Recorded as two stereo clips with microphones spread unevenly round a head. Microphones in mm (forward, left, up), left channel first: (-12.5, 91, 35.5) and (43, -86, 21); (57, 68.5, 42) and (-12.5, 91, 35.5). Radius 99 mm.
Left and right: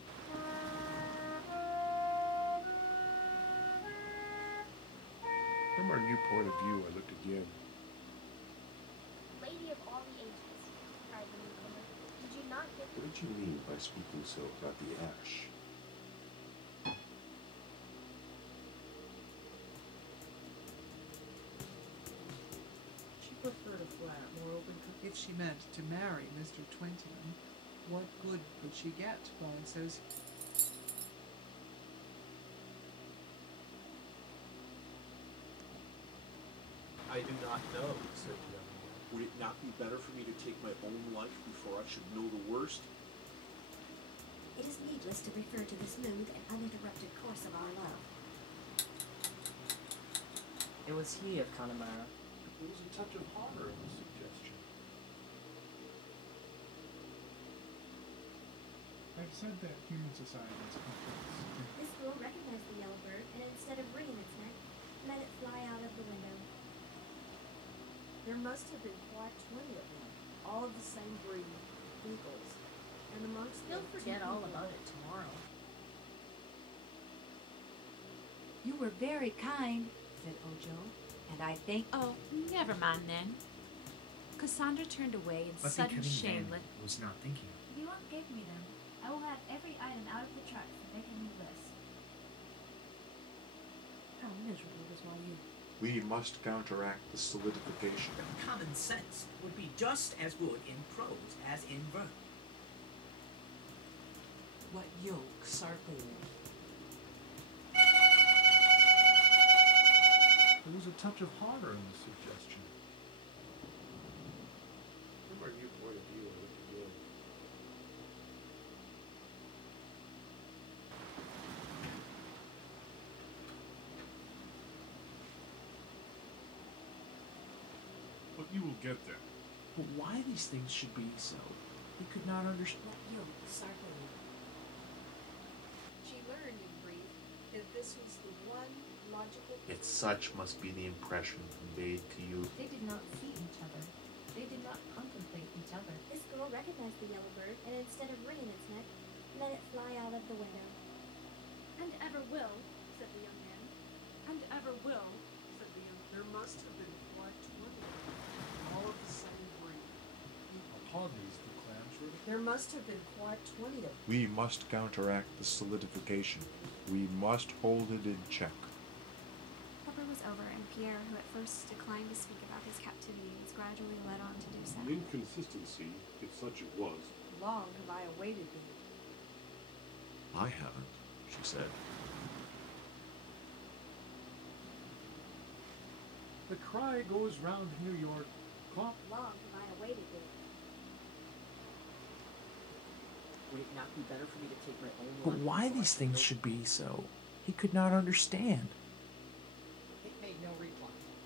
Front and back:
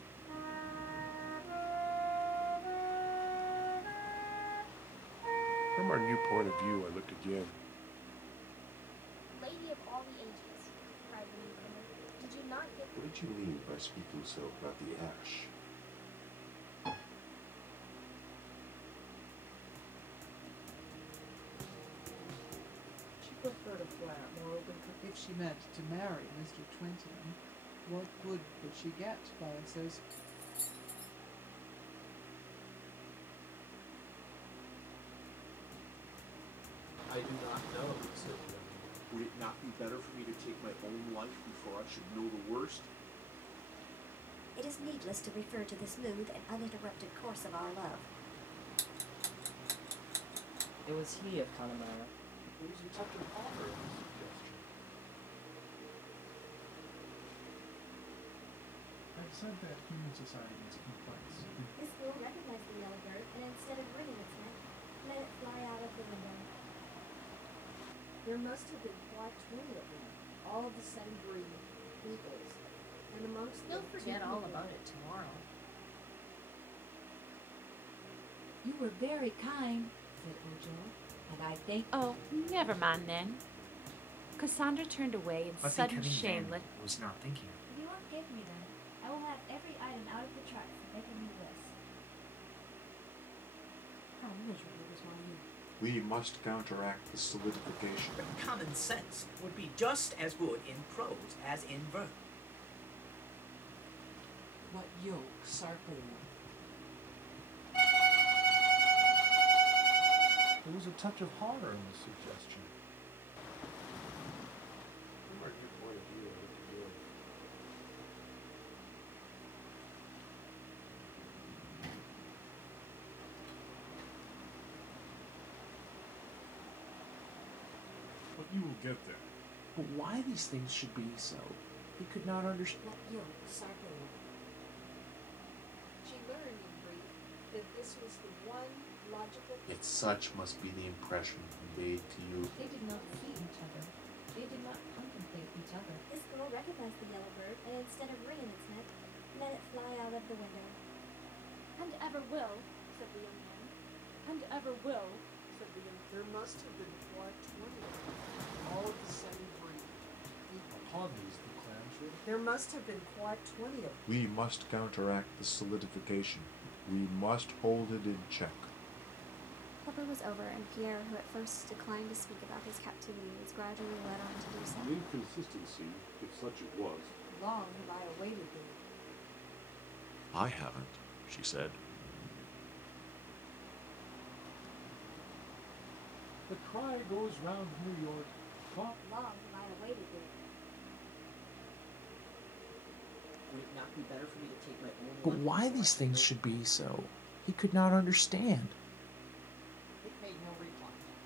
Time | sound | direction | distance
0.3 | a flute | straight behind | 1.8 m
5.8 | a man speaking | 75° left | 0.6 m
9.3 | a woman speaking | 25° left | 1.2 m
13.0 | a man speaking | 175° left | 1.1 m
16.9 | a piano | 125° right | 2.5 m
23.2 | a woman speaking | 125° right | 1.5 m
25.0 | a woman speaking | 110° right | 0.8 m
30.1 | keys jangling | 65° right | 0.6 m
37.1 | a man speaking | 15° left | 1.4 m
39.1 | a man speaking | 130° right | 1.1 m
44.6 | a woman speaking | 70° left | 1.1 m
48.8 | ticking | 105° left | 0.8 m
50.9 | a man speaking | 145° right | 1.2 m
52.6 | a man speaking | 125° right | 1.9 m
59.2 | a man speaking | 20° right | 1.2 m
61.8 | a woman speaking | 160° right | 1.8 m
68.2 | a woman speaking | 150° right | 1.1 m
73.7 | a woman speaking | 30° left | 1.3 m
78.6 | a woman speaking | 160° right | 0.9 m
81.9 | a woman speaking | 90° left | 0.6 m
85.6 | a man speaking | 70° left | 1.8 m
87.7 | a woman speaking | 175° right | 2 m
94.2 | a woman speaking | 20° right | 1.2 m
95.8 | a man speaking | 5° right | 1.0 m
98.2 | a man speaking | 65° left | 1.6 m
104.7 | a woman speaking | 150° right | 1.2 m
107.7 | a violin | 20° right | 1.2 m
110.7 | a man speaking | 140° left | 1.1 m
115.3 | a man speaking | 5° right | 1.6 m
121.8 | a sliding door | 140° left | 1.4 m
128.4 | a man speaking | 15° left | 0.8 m
129.8 | a man speaking | 120° left | 0.8 m
132.8 | a woman speaking | 125° right | 1.7 m
136.0 | a woman speaking | 125° right | 1.9 m
139.7 | a man speaking | 10° left | 1.2 m
142.6 | a woman speaking | 150° right | 1.8 m
146.1 | a woman speaking | straight ahead | 1.1 m
151.8 | a woman speaking | 150° left | 0.9 m
154.3 | a woman speaking | 130° left | 0.7 m
156.1 | a woman speaking | 135° left | 1.0 m
160.7 | a man speaking | 160° left | 1.3 m
162.3 | a woman speaking | 40° left | 1.6 m
164.1 | a man speaking | 10° right | 0.5 m
169.9 | a woman speaking | 110° left | 0.6 m
174.7 | a man speaking | 150° right | 1.4 m
177.3 | a woman speaking | 15° left | 1.0 m
180.3 | a man speaking | 65° left | 0.6 m
186.5 | a man speaking | 45° right | 0.6 m
189.0 | a woman speaking | 175° right | 1.5 m
193.5 | a man speaking | 155° right | 1.3 m
195.2 | a man speaking | 30° left | 0.5 m
200.0 | a man speaking | 130° right | 1.5 m